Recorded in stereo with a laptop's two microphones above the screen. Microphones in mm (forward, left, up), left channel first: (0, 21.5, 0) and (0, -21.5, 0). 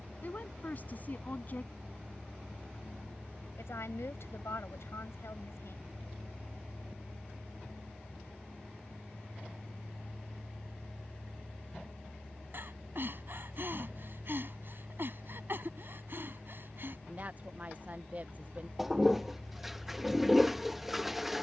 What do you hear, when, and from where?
0.2 s a woman speaking: 40° left (ahead or behind)
3.6 s a woman speaking: 85° left
12.5 s breathing: 55° right (ahead or behind)
17.1 s a woman speaking: 40° right (ahead or behind)
18.8 s a toilet flushing: 10° right (ahead or behind)